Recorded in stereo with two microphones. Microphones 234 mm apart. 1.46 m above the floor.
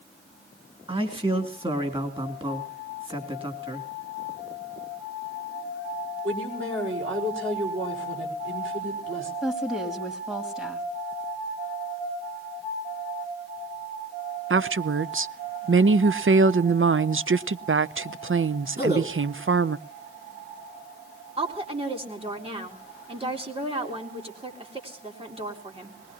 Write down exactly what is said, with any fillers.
"I feel sorry about Bumpo," said the doctor. "When you marry, I will tell your wife what an infinite blessing..." Thus it is with Falstaff. Afterwards, many who failed in the mines drifted back to the plains Hello. and became farmers. "I'll put a notice in the door now," and Darcy wrote out one which a clerk affixed to the front door for him.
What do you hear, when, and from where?
0.9 s a man speaking: 25° right (ahead or behind), 3 m
6.2 s a woman speaking: 60° right (ahead or behind), 5.5 m
9.4 s a woman speaking: 5° right (ahead or behind), 2.5 m
14.5 s a woman speaking: 60° right (ahead or behind), 0.5 m
18.8 s a man speaking: 30° right (ahead or behind), 4 m
21.4 s a woman speaking: 25° right (ahead or behind), 3 m